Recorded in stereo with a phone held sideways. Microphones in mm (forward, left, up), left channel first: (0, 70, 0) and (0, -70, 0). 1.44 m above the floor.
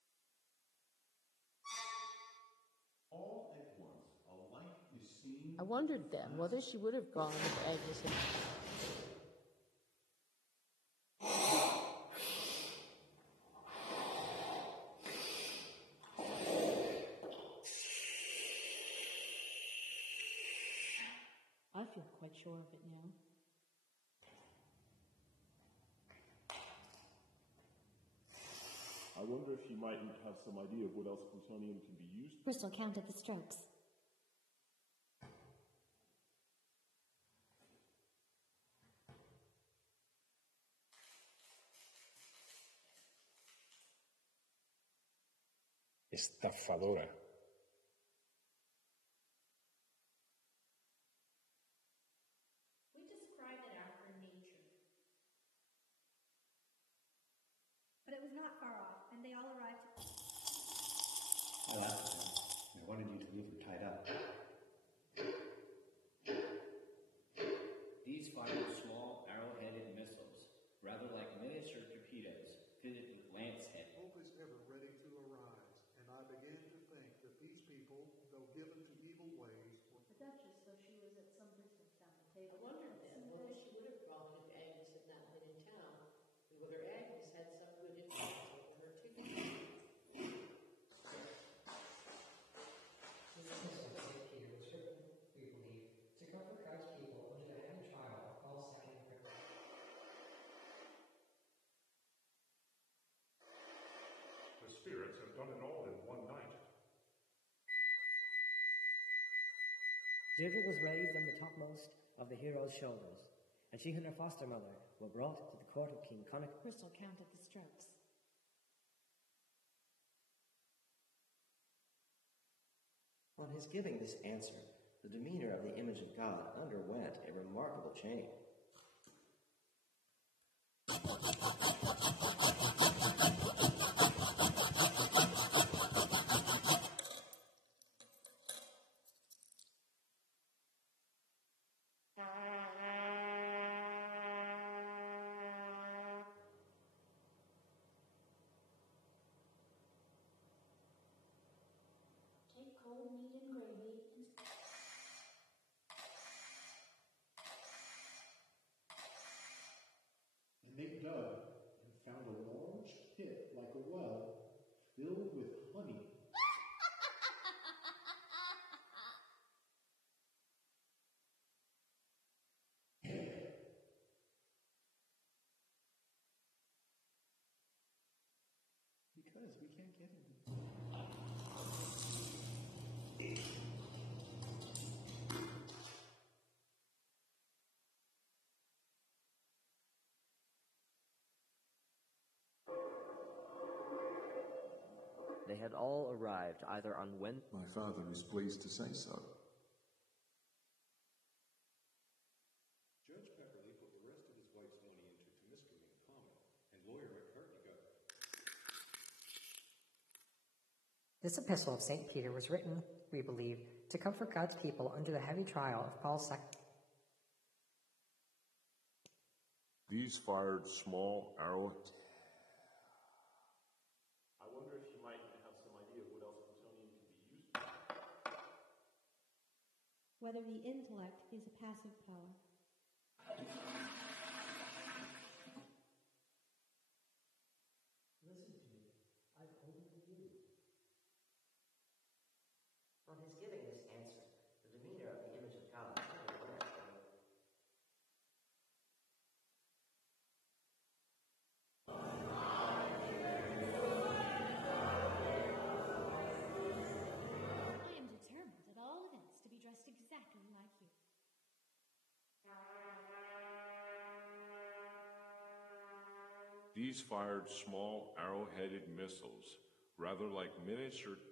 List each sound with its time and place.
1.6 s a squeak: centre (ahead or behind), 2 m
3.1 s a man speaking: 40° left (ahead or behind), 8.5 m
5.6 s a woman speaking: 30° left (ahead or behind), 0.6 m
7.2 s scissors: 70° left (ahead or behind), 10 m
11.2 s breathing: 55° left (ahead or behind), 10 m
17.6 s a hiss: 70° left (ahead or behind), 2.5 m
21.7 s a woman speaking: 50° right (ahead or behind), 1.3 m
24.2 s tearing paper: 25° right (ahead or behind), 6 m
29.1 s a man speaking: 55° right (ahead or behind), 1.2 m
32.5 s a woman speaking: 40° right (ahead or behind), 0.8 m
35.2 s a drawer: 20° left (ahead or behind), 6.5 m
40.9 s crumpling: 5° left (ahead or behind), 10 m
46.1 s a man speaking: 85° right, 0.6 m
52.9 s a woman speaking: 70° left (ahead or behind), 5.5 m
58.1 s a woman speaking: 75° right (ahead or behind), 2.5 m
60.0 s a pop: centre (ahead or behind), 2 m
61.7 s a man speaking: 75° right (ahead or behind), 2.5 m
64.1 s ticking: 65° right (ahead or behind), 8 m
68.0 s a man speaking: 75° left (ahead or behind), 3 m
74.0 s a man speaking: 25° right (ahead or behind), 3.5 m
80.1 s a woman speaking: 5° right (ahead or behind), 3.5 m
82.5 s a woman speaking: 75° left (ahead or behind), 4.5 m
88.1 s chewing: 65° right (ahead or behind), 4.5 m
90.9 s footsteps: 25° left (ahead or behind), 7.5 m; by 94.1 s 10° left (ahead or behind), 8.5 m
93.3 s a man speaking: 85° right, 8.5 m
99.2 s a drawer: 30° right (ahead or behind), 4.5 m
104.6 s a man speaking: 10° left (ahead or behind), 5.5 m
107.7 s a flute: 10° left (ahead or behind), 2 m
110.4 s a man speaking: 75° left (ahead or behind), 1.1 m
116.6 s a woman speaking: 55° left (ahead or behind), 1.7 m
123.4 s a man speaking: 75° left (ahead or behind), 2 m
128.7 s a camera shutter: 40° right (ahead or behind), 5 m
130.9 s sawing: 35° left (ahead or behind), 0.8 m
137.0 s a dropped coin: 35° right (ahead or behind), 1.7 m
142.2 s a trumpet: 65° right (ahead or behind), 1.4 m
146.3 s a microwave: 70° right (ahead or behind), 5.5 m
152.5 s a woman speaking: 40° left (ahead or behind), 6.5 m
154.4 s a camera shutter: 20° left (ahead or behind), 9 m
160.6 s a man speaking: 55° right (ahead or behind), 3 m
166.3 s a giggle: 35° left (ahead or behind), 1.3 m
173.0 s a gunshot: 80° left, 7 m
179.2 s a man speaking: 60° left (ahead or behind), 2.5 m
180.5 s chewing: 35° right (ahead or behind), 5.5 m
185.7 s crushing: 35° left (ahead or behind), 5.5 m
192.7 s a dropped coin: 35° left (ahead or behind), 4 m
195.5 s a man speaking: 15° right (ahead or behind), 0.6 m
197.5 s a man speaking: 25° right (ahead or behind), 1.8 m
203.1 s a man speaking: 85° left, 3.5 m
208.1 s a crack: 10° right (ahead or behind), 1.7 m
211.2 s a man speaking: 20° right (ahead or behind), 1.3 m
216.5 s a finger snap: 45° left (ahead or behind), 0.8 m
219.9 s a man speaking: 30° right (ahead or behind), 0.7 m
221.8 s whispering: 30° left (ahead or behind), 1.7 m
224.4 s a man speaking: 10° right (ahead or behind), 6 m
227.5 s knocking: 10° left (ahead or behind), 3 m
230.2 s a woman speaking: 50° right (ahead or behind), 1.1 m
233.2 s a toilet flushing: 15° right (ahead or behind), 1.6 m
238.2 s a man speaking: 25° right (ahead or behind), 7 m
243.1 s a man speaking: 10° right (ahead or behind), 7 m
246.0 s knocking: 40° right (ahead or behind), 2.5 m
251.9 s singing: 40° left (ahead or behind), 4.5 m
257.8 s a woman speaking: 55° right (ahead or behind), 1.3 m
262.4 s a trumpet: 60° left (ahead or behind), 7 m
266.8 s a man speaking: 5° right (ahead or behind), 1.4 m